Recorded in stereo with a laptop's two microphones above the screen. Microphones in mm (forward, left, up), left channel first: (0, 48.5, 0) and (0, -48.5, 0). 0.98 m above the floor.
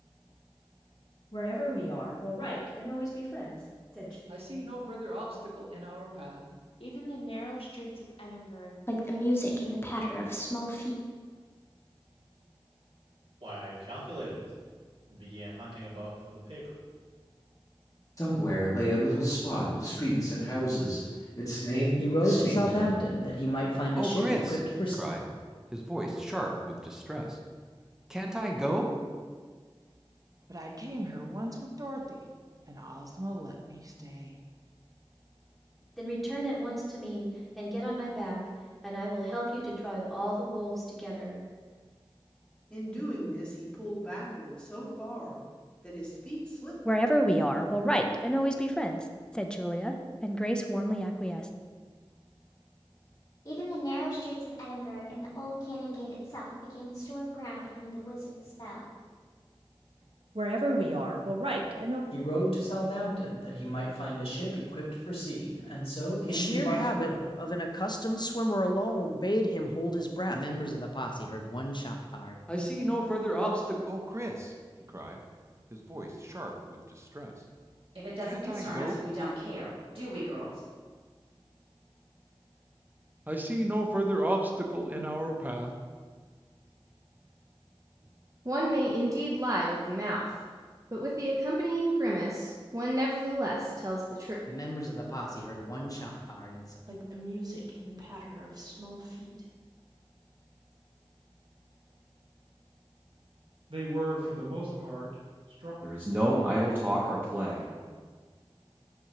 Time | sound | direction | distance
1.3 | a woman speaking | 75° left (ahead or behind) | 2 m
4.3 | a man speaking | 80° right | 1.3 m
6.8 | a woman speaking | 75° left (ahead or behind) | 1.1 m
8.9 | a woman speaking | 25° left (ahead or behind) | 0.8 m
13.4 | a man speaking | 80° right | 2.5 m
18.2 | a man speaking | 35° left (ahead or behind) | 1.6 m
22.0 | a man speaking | 65° left (ahead or behind) | 0.6 m
24.0 | a man speaking | 5° right (ahead or behind) | 0.7 m
30.5 | a woman speaking | 40° right (ahead or behind) | 0.6 m
36.0 | a woman speaking | centre (ahead or behind) | 2 m
42.7 | a woman speaking | 10° left (ahead or behind) | 2.5 m
46.9 | a woman speaking | 10° left (ahead or behind) | 0.5 m
53.5 | a woman speaking | 35° left (ahead or behind) | 2.5 m
60.4 | a woman speaking | 70° right (ahead or behind) | 0.8 m
62.1 | a man speaking | 75° left (ahead or behind) | 1.9 m
66.3 | a woman speaking | 50° left (ahead or behind) | 0.5 m
70.3 | a man speaking | 55° left (ahead or behind) | 0.6 m
72.5 | a man speaking | 10° left (ahead or behind) | 0.7 m
73.9 | a man speaking | 30° right (ahead or behind) | 0.6 m
78.0 | a woman speaking | 70° right (ahead or behind) | 2 m
83.3 | a man speaking | 20° right (ahead or behind) | 0.5 m
88.5 | a woman speaking | 35° right (ahead or behind) | 0.5 m
94.5 | a man speaking | 40° left (ahead or behind) | 0.9 m
96.9 | a woman speaking | 45° right (ahead or behind) | 1.1 m
103.7 | a man speaking | 65° right (ahead or behind) | 1.3 m
105.8 | a man speaking | 20° right (ahead or behind) | 0.6 m